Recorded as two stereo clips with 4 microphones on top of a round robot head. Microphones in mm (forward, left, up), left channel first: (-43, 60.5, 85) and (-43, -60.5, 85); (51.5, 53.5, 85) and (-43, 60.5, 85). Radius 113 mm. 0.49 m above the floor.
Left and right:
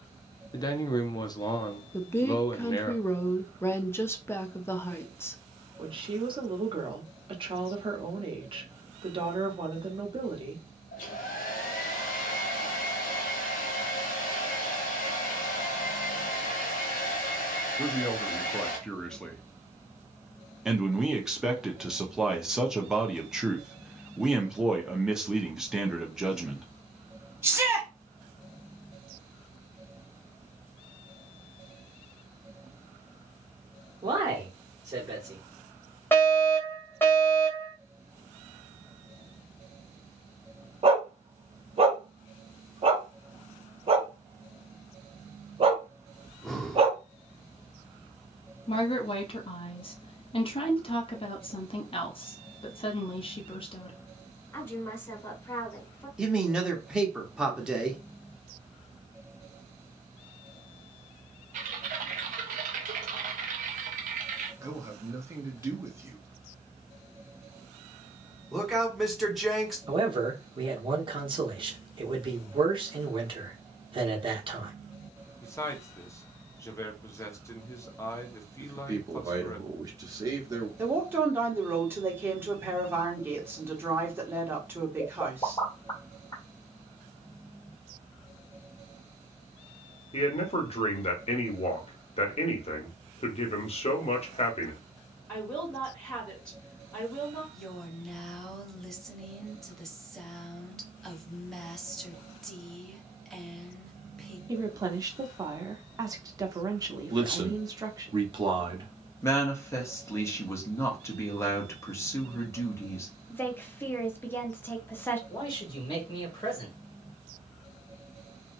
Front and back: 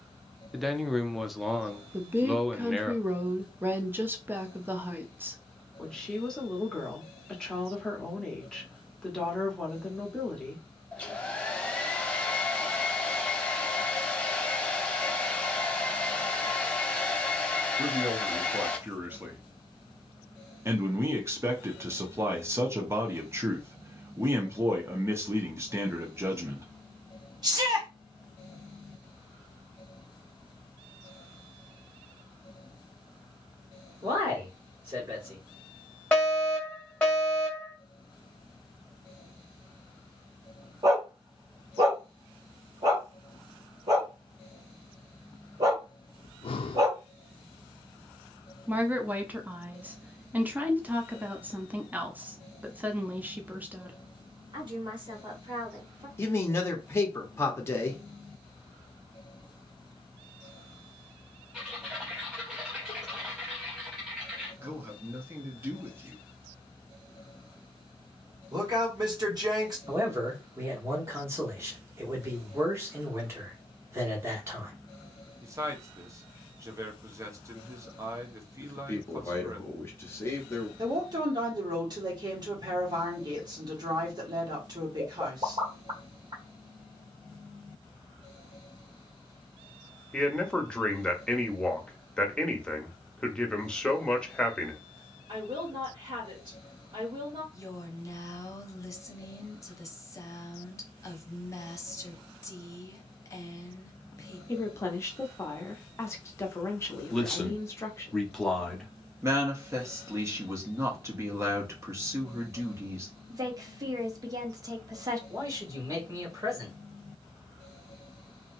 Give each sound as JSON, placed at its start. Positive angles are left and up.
{"t": 0.5, "sound": "a man speaking", "azimuth_deg": 90, "distance_m": 0.8}
{"t": 1.9, "sound": "a woman speaking", "azimuth_deg": 135, "distance_m": 0.7}
{"t": 5.8, "sound": "a woman speaking", "azimuth_deg": -85, "distance_m": 1.2}
{"t": 10.9, "sound": "a hair dryer", "azimuth_deg": 75, "distance_m": 0.7}
{"t": 17.8, "sound": "a man speaking", "azimuth_deg": 165, "distance_m": 1.0}
{"t": 20.6, "sound": "a man speaking", "azimuth_deg": -170, "distance_m": 0.9}
{"t": 27.4, "sound": "a shout", "azimuth_deg": -155, "distance_m": 1.3}
{"t": 34.0, "sound": "a man speaking", "azimuth_deg": -140, "distance_m": 1.6}
{"t": 36.1, "sound": "a fire alarm", "azimuth_deg": 50, "distance_m": 1.6}
{"t": 40.8, "sound": "a dog barking", "azimuth_deg": -130, "distance_m": 1.0}
{"t": 46.2, "sound": "breathing", "azimuth_deg": 0, "distance_m": 0.5}
{"t": 48.7, "sound": "a woman speaking", "azimuth_deg": 110, "distance_m": 0.9}
{"t": 54.5, "sound": "a woman speaking", "azimuth_deg": 160, "distance_m": 2.0}
{"t": 56.2, "sound": "a man speaking", "azimuth_deg": -15, "distance_m": 0.9}
{"t": 61.5, "sound": "typing on a keyboard", "azimuth_deg": -100, "distance_m": 0.6}
{"t": 64.6, "sound": "a man speaking", "azimuth_deg": -140, "distance_m": 1.2}
{"t": 68.5, "sound": "a man speaking", "azimuth_deg": 180, "distance_m": 1.8}
{"t": 69.9, "sound": "a man speaking", "azimuth_deg": -125, "distance_m": 1.2}
{"t": 75.4, "sound": "a man speaking", "azimuth_deg": 140, "distance_m": 1.1}
{"t": 78.6, "sound": "a man speaking", "azimuth_deg": -50, "distance_m": 1.0}
{"t": 80.8, "sound": "a woman speaking", "azimuth_deg": -155, "distance_m": 1.6}
{"t": 85.0, "sound": "a pop", "azimuth_deg": 150, "distance_m": 1.8}
{"t": 90.1, "sound": "a man speaking", "azimuth_deg": 75, "distance_m": 1.1}
{"t": 95.3, "sound": "a woman speaking", "azimuth_deg": 160, "distance_m": 1.9}
{"t": 97.5, "sound": "a woman speaking", "azimuth_deg": 5, "distance_m": 1.2}
{"t": 104.5, "sound": "a woman speaking", "azimuth_deg": -45, "distance_m": 0.9}
{"t": 107.1, "sound": "a man speaking", "azimuth_deg": -85, "distance_m": 1.2}
{"t": 109.2, "sound": "a woman speaking", "azimuth_deg": 140, "distance_m": 1.4}
{"t": 113.3, "sound": "a woman speaking", "azimuth_deg": 155, "distance_m": 1.0}
{"t": 115.3, "sound": "a man speaking", "azimuth_deg": 140, "distance_m": 1.8}